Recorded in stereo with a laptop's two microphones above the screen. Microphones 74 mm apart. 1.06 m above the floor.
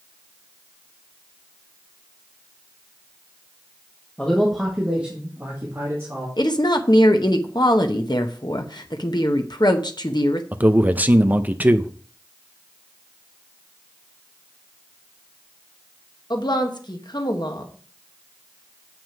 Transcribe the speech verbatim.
A little population occupied its hall. It is not mere inequality, therefore, that can be a reproach to the earth. Akobu had seen the monkey too. Oblonsky, come along.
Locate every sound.
4.2 s a man speaking: 10° left (ahead or behind), 1.3 m; by 6.3 s 35° right (ahead or behind), 2.5 m
6.4 s a woman speaking: 70° left (ahead or behind), 0.8 m
10.5 s a man speaking: 25° right (ahead or behind), 0.5 m
16.3 s a woman speaking: 70° left (ahead or behind), 1.4 m